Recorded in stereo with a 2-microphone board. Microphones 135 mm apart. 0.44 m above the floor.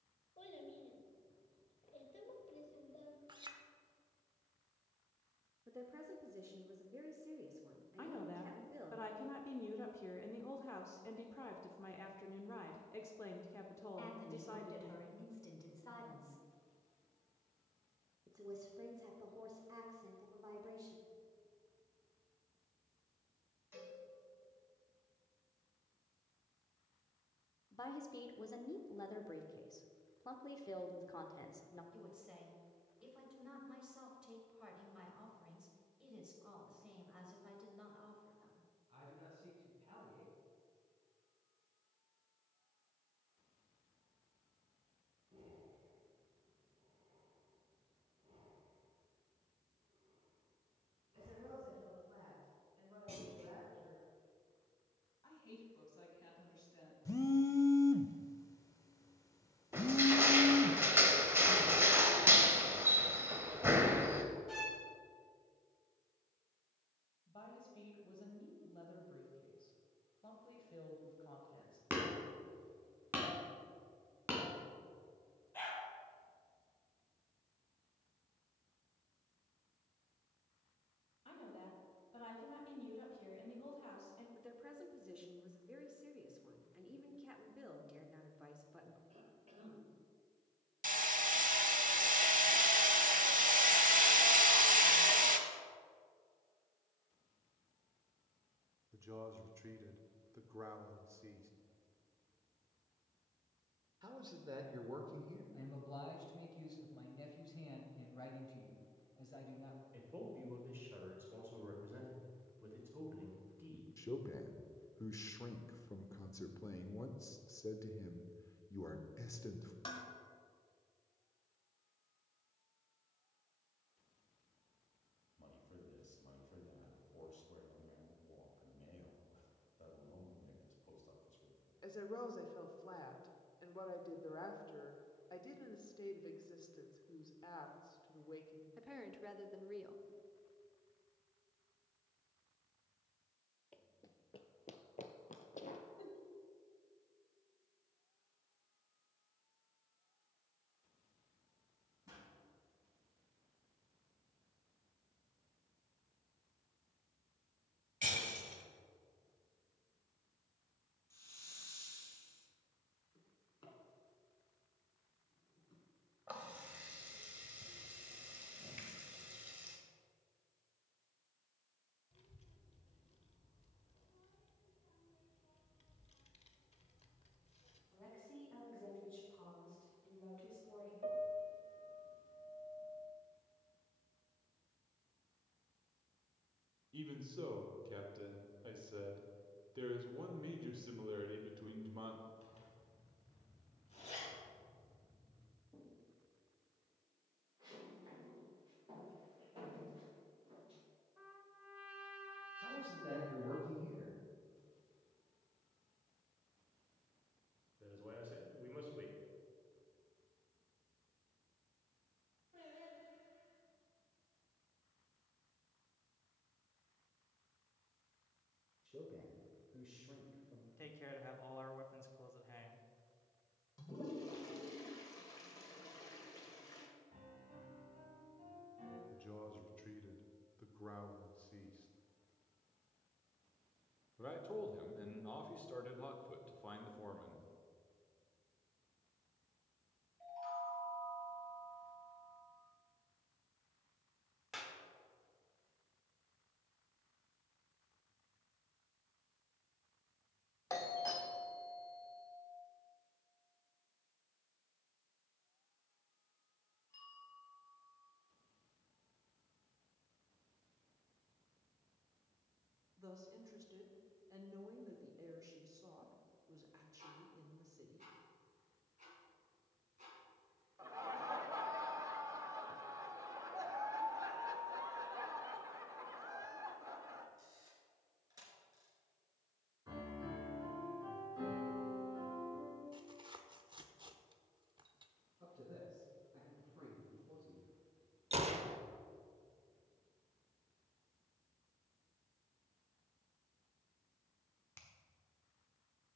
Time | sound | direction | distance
0.4 | a child speaking | 55° left (ahead or behind) | 1.5 m
3.3 | a clink | 35° right (ahead or behind) | 0.6 m
5.7 | a woman speaking | 20° right (ahead or behind) | 0.8 m
8.0 | a woman speaking | 20° left (ahead or behind) | 0.7 m
14.0 | a woman speaking | 25° left (ahead or behind) | 1.7 m
18.3 | a woman speaking | 25° right (ahead or behind) | 1.1 m
23.7 | a cowbell | 15° right (ahead or behind) | 4 m
27.7 | a woman speaking | 25° left (ahead or behind) | 0.9 m
31.9 | a woman speaking | 5° right (ahead or behind) | 2.5 m
38.9 | a man speaking | 45° right (ahead or behind) | 4 m
45.3 | breathing | 45° right (ahead or behind) | 1.4 m
51.1 | a woman speaking | 40° right (ahead or behind) | 4.5 m
53.1 | a clunk | 50° right (ahead or behind) | 1.7 m
55.2 | a woman speaking | 30° left (ahead or behind) | 3.5 m
57.0 | a phone buzzing | 25° left (ahead or behind) | 0.5 m
59.7 | crushing | 15° right (ahead or behind) | 0.8 m
64.5 | a violin | 5° right (ahead or behind) | 2.5 m
67.3 | a woman speaking | 35° left (ahead or behind) | 2 m
71.9 | hammering | 15° right (ahead or behind) | 2.5 m
75.5 | a dog barking | 15° left (ahead or behind) | 3 m
81.2 | a woman speaking | 45° left (ahead or behind) | 3 m
84.3 | a woman speaking | 5° right (ahead or behind) | 1.2 m
89.1 | a cough | 55° right (ahead or behind) | 1.4 m
90.8 | hammering | 80° right | 0.7 m
98.9 | a man speaking | 20° right (ahead or behind) | 0.8 m
104.0 | a man speaking | 30° right (ahead or behind) | 1.0 m
105.5 | a man speaking | 30° left (ahead or behind) | 1.9 m
109.9 | a man speaking | 15° right (ahead or behind) | 1.7 m
114.0 | a man speaking | 25° left (ahead or behind) | 0.8 m
119.8 | dishes clattering | 40° left (ahead or behind) | 1.3 m
125.4 | a man speaking | 60° left (ahead or behind) | 2.0 m
131.8 | a woman speaking | 30° left (ahead or behind) | 0.9 m
138.8 | a woman speaking | 5° right (ahead or behind) | 0.8 m
143.7 | running footsteps | 10° left (ahead or behind) | 0.7 m
146.0 | a giggle | 50° left (ahead or behind) | 1.0 m
152.1 | a pop | 25° right (ahead or behind) | 4.5 m
158.0 | breaking glass | 70° right (ahead or behind) | 1.3 m
161.1 | a hiss | 20° left (ahead or behind) | 2.0 m
163.2 | a drawer | 35° left (ahead or behind) | 2 m
166.3 | a running tap | 10° right (ahead or behind) | 1.3 m
168.8 | a finger snap | 70° left (ahead or behind) | 2.5 m
172.1 | a child speaking | 50° left (ahead or behind) | 1.1 m
177.9 | a woman speaking | 10° left (ahead or behind) | 4 m
181.0 | a piano | 65° right (ahead or behind) | 1.4 m
186.9 | a man speaking | 35° right (ahead or behind) | 1.2 m
192.4 | a zipper | 50° left (ahead or behind) | 3 m
195.7 | footsteps | centre (ahead or behind) | 1.8 m
201.2 | a trumpet | 10° right (ahead or behind) | 1.0 m
202.6 | a man speaking | 15° right (ahead or behind) | 2.5 m
207.8 | a man speaking | 15° right (ahead or behind) | 1.4 m
212.5 | singing | 60° right (ahead or behind) | 3.5 m
218.8 | a man speaking | 5° right (ahead or behind) | 1.3 m
220.8 | a man speaking | 20° left (ahead or behind) | 0.9 m
223.8 | a toilet flushing | 25° left (ahead or behind) | 1.8 m
227.1 | a piano | 70° right (ahead or behind) | 1.7 m
229.1 | a man speaking | 10° left (ahead or behind) | 0.8 m
234.2 | a man speaking | 10° left (ahead or behind) | 1.0 m
240.2 | a chime | 5° left (ahead or behind) | 2.5 m
244.5 | a clap | centre (ahead or behind) | 1.3 m
250.7 | a doorbell | 20° left (ahead or behind) | 1.2 m
256.9 | a bell | 20° left (ahead or behind) | 3 m
263.0 | a woman speaking | 25° right (ahead or behind) | 1.1 m
267.0 | ticking | 65° right (ahead or behind) | 3.5 m
270.8 | laughter | 25° right (ahead or behind) | 0.8 m
277.4 | a camera shutter | 25° right (ahead or behind) | 3.5 m
279.9 | a piano | 30° right (ahead or behind) | 2.5 m
282.9 | tearing paper | 35° right (ahead or behind) | 0.6 m
285.4 | a man speaking | 35° right (ahead or behind) | 4.5 m
288.3 | a gunshot | 50° right (ahead or behind) | 0.6 m
294.8 | a finger snap | 15° left (ahead or behind) | 1.3 m